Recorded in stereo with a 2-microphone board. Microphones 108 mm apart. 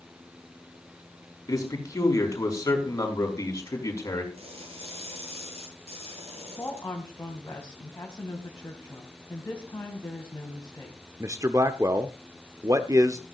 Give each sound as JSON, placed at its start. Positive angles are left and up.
{"t": 1.5, "sound": "a man speaking", "side_deg": 30, "distance_m": 5.0}
{"t": 4.3, "sound": "crushing", "side_deg": -70, "distance_m": 9.5}
{"t": 6.6, "sound": "a woman speaking", "side_deg": 25, "distance_m": 3.0}
{"t": 11.2, "sound": "a man speaking", "side_deg": -30, "distance_m": 0.8}